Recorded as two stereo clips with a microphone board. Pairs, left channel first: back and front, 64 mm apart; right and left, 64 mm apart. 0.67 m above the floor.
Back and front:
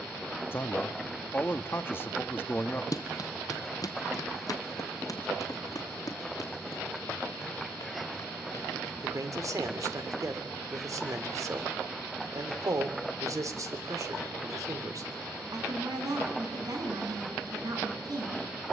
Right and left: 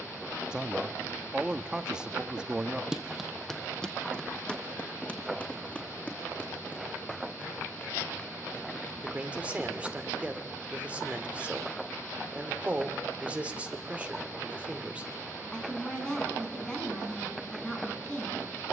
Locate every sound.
0.5 s a man speaking: 160° left, 1.2 m
2.9 s running footsteps: 175° left, 1.5 m; by 8.9 s 145° right, 5.5 m
9.0 s a man speaking: 20° left, 2.5 m
15.5 s a woman speaking: 10° right, 8 m